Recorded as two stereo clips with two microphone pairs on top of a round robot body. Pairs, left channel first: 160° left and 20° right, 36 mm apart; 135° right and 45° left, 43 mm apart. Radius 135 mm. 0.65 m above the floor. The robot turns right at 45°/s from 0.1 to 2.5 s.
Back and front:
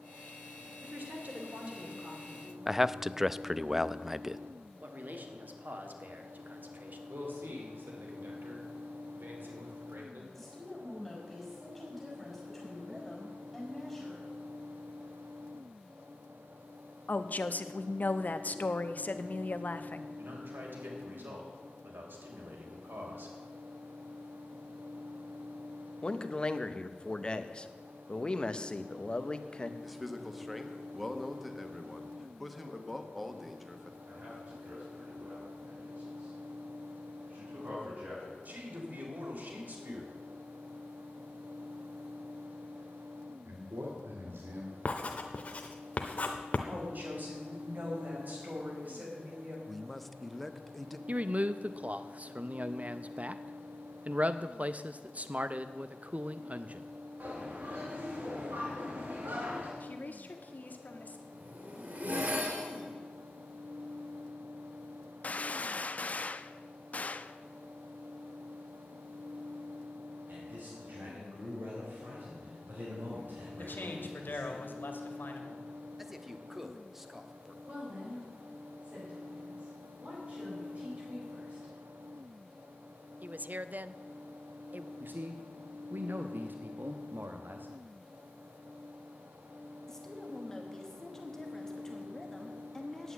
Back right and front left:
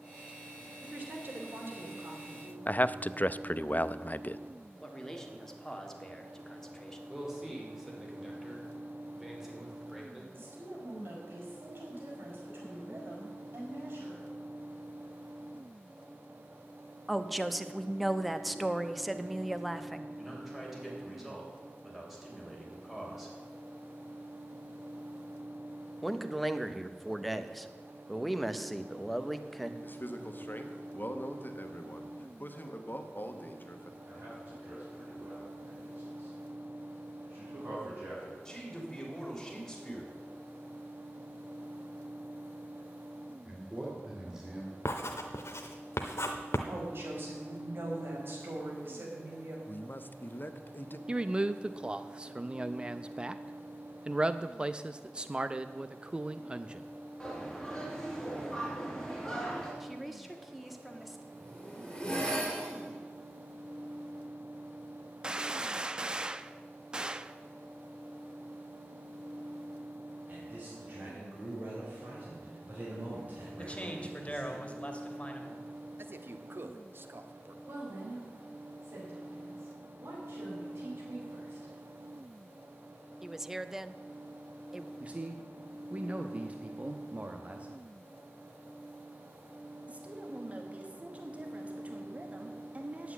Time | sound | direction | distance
0.8 | a woman speaking | 5° right | 3.5 m
2.7 | a man speaking | 95° right | 0.6 m
4.8 | a man speaking | 50° right | 1.8 m
7.1 | a man speaking | 30° right | 3 m
10.3 | a woman speaking | 75° left | 6 m
17.1 | a woman speaking | 130° left | 0.9 m
20.2 | a man speaking | 35° right | 3.5 m
26.0 | a man speaking | 130° left | 1.0 m
29.8 | a man speaking | 110° right | 1.5 m
34.1 | a man speaking | 5° left | 5.5 m
38.5 | a man speaking | 50° right | 3.5 m
43.5 | a man speaking | 25° right | 1.8 m
44.9 | writing | 145° right | 0.6 m
46.7 | a woman speaking | 20° left | 4 m
49.7 | a man speaking | 115° right | 0.9 m
51.1 | a man speaking | 5° left | 0.6 m
57.2 | a bird | 45° right | 3 m
59.8 | a woman speaking | 130° left | 1.7 m
61.3 | a zipper | 60° right | 3 m
65.2 | a gunshot | 115° left | 0.6 m
70.3 | a man speaking | 5° left | 4.5 m
73.6 | a man speaking | 170° left | 2 m
76.0 | a man speaking | 65° left | 1.3 m
77.7 | a woman speaking | 35° left | 4 m
83.2 | a woman speaking | 20° right | 0.7 m
85.0 | a man speaking | 5° right | 1.0 m
89.9 | a woman speaking | 90° left | 1.5 m